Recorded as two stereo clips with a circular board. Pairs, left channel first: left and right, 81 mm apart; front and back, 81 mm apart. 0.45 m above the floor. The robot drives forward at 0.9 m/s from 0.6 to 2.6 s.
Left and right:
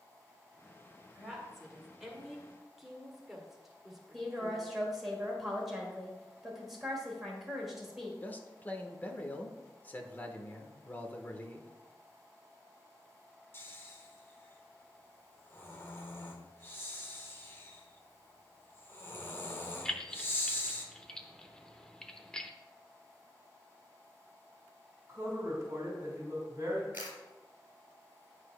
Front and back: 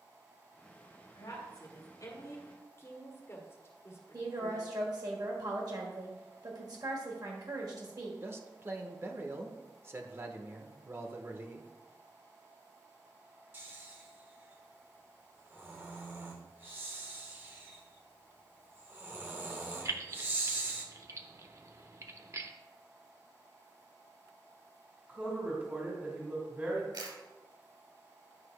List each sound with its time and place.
1.1 s a woman speaking: 5° right, 2.5 m; by 4.7 s 10° right, 1.5 m
4.1 s a woman speaking: straight behind, 1.6 m
8.2 s a man speaking: 145° left, 0.9 m
13.5 s snoring: 130° left, 1.1 m
19.9 s keys jangling: 165° left, 0.6 m
25.1 s a woman speaking: 125° right, 1.7 m
26.9 s a camera shutter: 155° right, 2 m